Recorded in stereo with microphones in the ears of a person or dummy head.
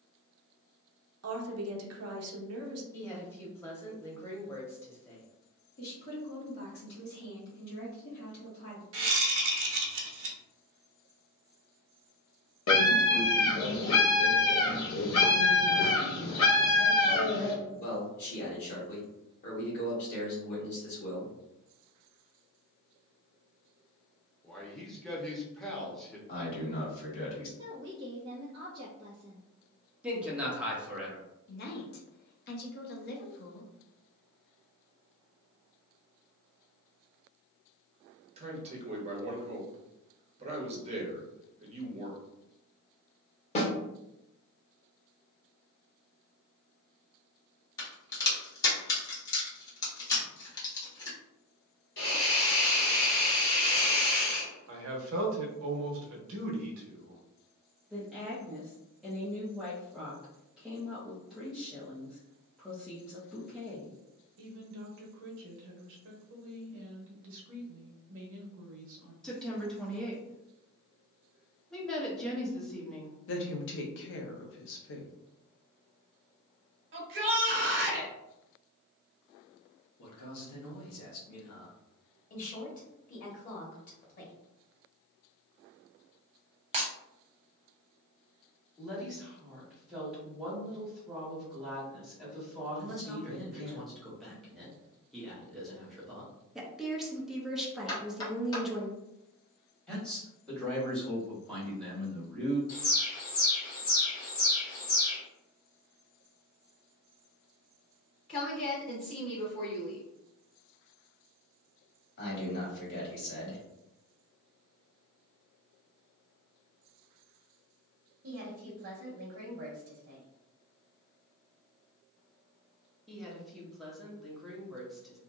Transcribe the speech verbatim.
Arthur began to cry so nervously. He had a few pleasant, lingering words to say. But she put a golden box into his hand and directed him how to apply the... Well, she added sharply, are we to go upstairs and witness this will? Why, he's got his pals hidden. I do not forget his... So we gave them an object lesson. King cannot hide forever. Knight, and you go to Liverpool. Trying to take away my one hope, but I was there, and you weren't. I have felt it almost a duty to. Then Agnes, in a new white frock, came out with three shillings, proceeds of bouquet. Even Doctor Critchett had respectfully and discreetly made inquiries on September twenty-eighth. We met at Jenny's this evening. Let him take care of his fate. Oh, God! What caused the noise, ask me not. In short, the unclogged plate. Letty's heart felt one little throb of gladness at the thought of Unless Doctor Hendricks again. wants to go back, Annette, he added as an afterthought. That fierce and feverish fight was the only enjoyment. Hence the driver's hope of finding them in the Rue... Come again and see me before you leave. I do not forget, he said. He had a few pleasant, lingering words to say. He had a few pleasant, lingering words to say.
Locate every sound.
1.2 s a woman speaking: 75° right (ahead or behind), 0.8 m
2.9 s a woman speaking: 10° left (ahead or behind), 0.9 m
5.8 s a woman speaking: 40° left (ahead or behind), 1.4 m
8.9 s a whoosh: 65° right (ahead or behind), 0.9 m
12.7 s a scream: 75° left (ahead or behind), 0.8 m
17.8 s a man speaking: 35° left (ahead or behind), 1.0 m
24.4 s a man speaking: 5° left (ahead or behind), 0.7 m
26.3 s a man speaking: 55° left (ahead or behind), 2.0 m
27.6 s a woman speaking: 25° right (ahead or behind), 0.6 m
30.0 s a man speaking: 5° right (ahead or behind), 0.8 m
31.5 s a woman speaking: 50° left (ahead or behind), 0.8 m
38.4 s a man speaking: 35° right (ahead or behind), 1.0 m
43.5 s a snare drum: 35° left (ahead or behind), 0.9 m
47.8 s a crack: 20° left (ahead or behind), 1.3 m
52.0 s a hiss: 55° left (ahead or behind), 1.8 m
54.7 s a man speaking: 75° right (ahead or behind), 0.8 m
57.9 s a woman speaking: centre (ahead or behind), 0.8 m
64.4 s a woman speaking: 70° right (ahead or behind), 0.8 m
69.2 s a woman speaking: 5° left (ahead or behind), 0.6 m
73.3 s a woman speaking: 65° left (ahead or behind), 0.7 m
76.9 s a shout: 60° right (ahead or behind), 1.2 m
80.0 s a man speaking: 80° left, 1.1 m
82.3 s a woman speaking: 40° left (ahead or behind), 1.1 m
86.7 s breaking glass: 35° right (ahead or behind), 0.7 m
88.8 s a woman speaking: 5° right (ahead or behind), 1.5 m
92.8 s a man speaking: centre (ahead or behind), 0.7 m
96.5 s a woman speaking: 5° right (ahead or behind), 0.7 m
97.9 s knocking: 25° left (ahead or behind), 1.3 m
99.9 s a man speaking: 5° left (ahead or behind), 1.7 m
102.7 s an alarm: 45° left (ahead or behind), 1.9 m
108.3 s a woman speaking: 35° left (ahead or behind), 0.7 m
112.2 s a man speaking: 55° left (ahead or behind), 1.9 m
118.2 s a woman speaking: 60° right (ahead or behind), 0.9 m
123.1 s a woman speaking: centre (ahead or behind), 0.9 m